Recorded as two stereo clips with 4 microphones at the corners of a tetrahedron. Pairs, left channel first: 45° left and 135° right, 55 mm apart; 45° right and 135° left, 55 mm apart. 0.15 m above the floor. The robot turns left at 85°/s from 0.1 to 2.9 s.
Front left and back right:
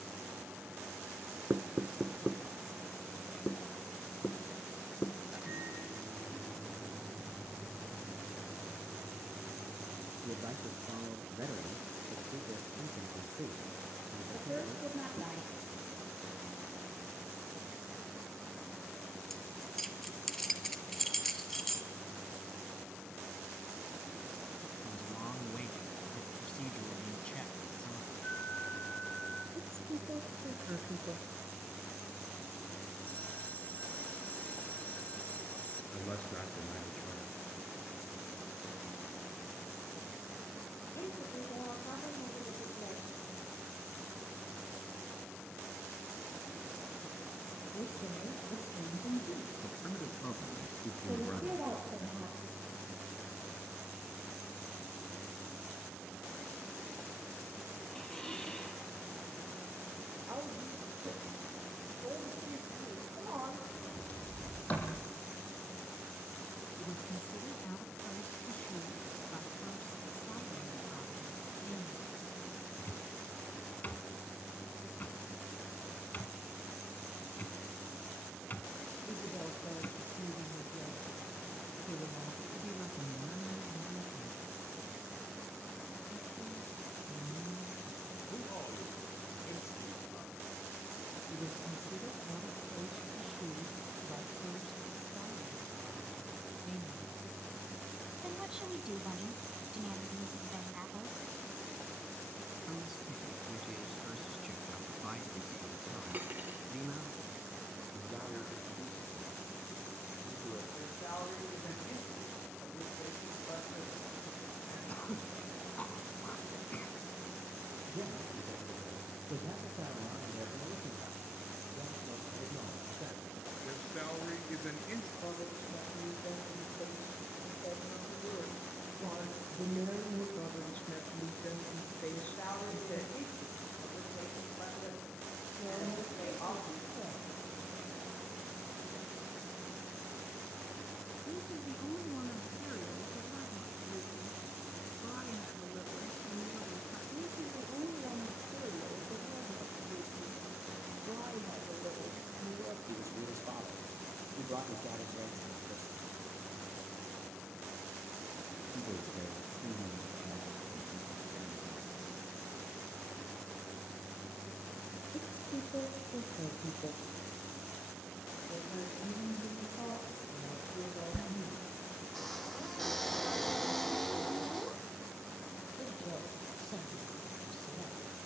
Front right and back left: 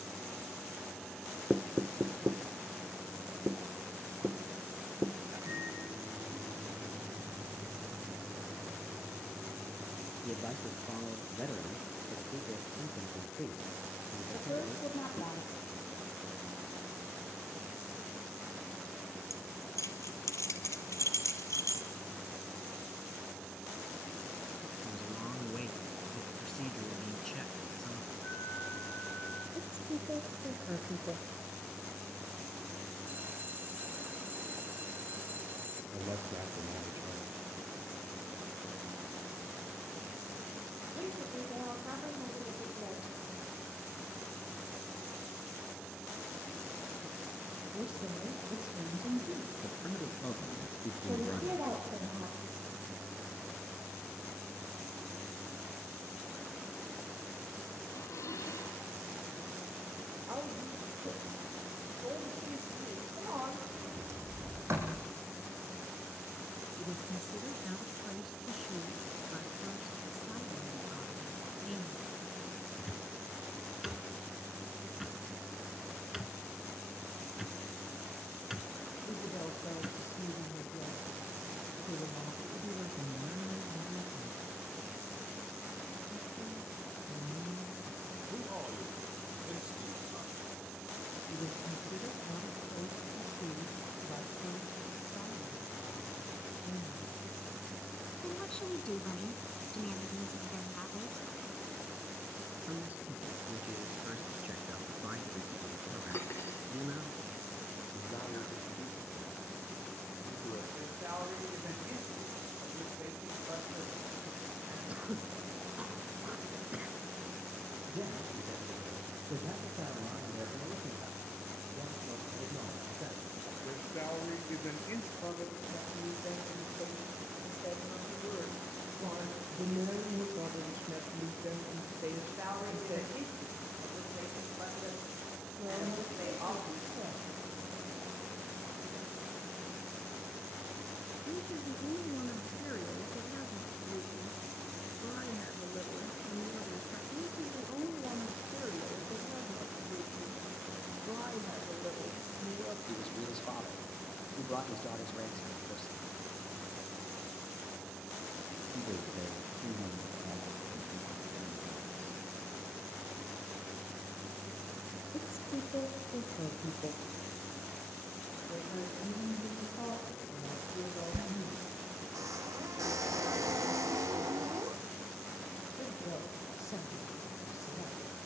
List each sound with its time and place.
1.5 s knocking: 150° right, 1.3 m; by 5.2 s 95° left, 1.3 m
5.3 s a microwave: 145° left, 7 m
10.2 s a man speaking: 125° right, 2.5 m
14.3 s a woman speaking: 50° right, 4 m
19.3 s keys jangling: 40° right, 2.5 m
24.8 s a man speaking: 20° left, 1.1 m
28.2 s a flute: 5° right, 3 m
29.6 s a woman speaking: 155° right, 1.8 m
33.1 s a bell: 95° left, 1.5 m
35.9 s a man speaking: 105° left, 2.5 m
41.0 s a woman speaking: 75° left, 6.5 m
47.7 s a woman speaking: 65° left, 4.5 m
49.6 s a man speaking: 5° right, 1.5 m
51.1 s a woman speaking: 160° left, 5 m
57.9 s dishes clattering: 35° right, 3.5 m
60.3 s a woman speaking: 175° left, 7 m
63.7 s a sliding door: 105° left, 7 m
66.8 s a woman speaking: 45° left, 1.3 m
72.8 s a cupboard door: 55° left, 1.2 m
79.1 s a woman speaking: 20° right, 4.5 m
82.4 s a woman speaking: 140° left, 1.6 m
88.3 s a man speaking: 65° left, 4.5 m
91.3 s a woman speaking: 45° right, 4.5 m
98.2 s a woman speaking: 90° right, 1.2 m
102.7 s a man speaking: 140° left, 1.4 m
106.1 s cutlery clinking: 80° right, 3 m
107.9 s a man speaking: 25° right, 4.5 m
110.7 s a man speaking: 80° left, 10 m
114.9 s throat clearing: 85° left, 0.8 m
117.9 s a man speaking: straight behind, 5 m
123.7 s a man speaking: 30° right, 2.5 m
125.2 s a woman speaking: 15° left, 6 m
129.0 s a woman speaking: 160° left, 6.5 m
130.4 s a woman speaking: 100° left, 3 m
132.1 s a man speaking: 85° left, 9 m
135.6 s a woman speaking: 135° left, 4.5 m
141.2 s a woman speaking: 25° right, 1.7 m
147.1 s a woman speaking: 165° right, 5 m
152.9 s a man speaking: 115° right, 4 m
158.6 s a man speaking: 135° left, 3 m
165.1 s a woman speaking: 10° right, 3.5 m
168.5 s a woman speaking: 5° left, 7.5 m
171.1 s a squeak: 130° left, 0.6 m
175.8 s a woman speaking: 30° right, 6.5 m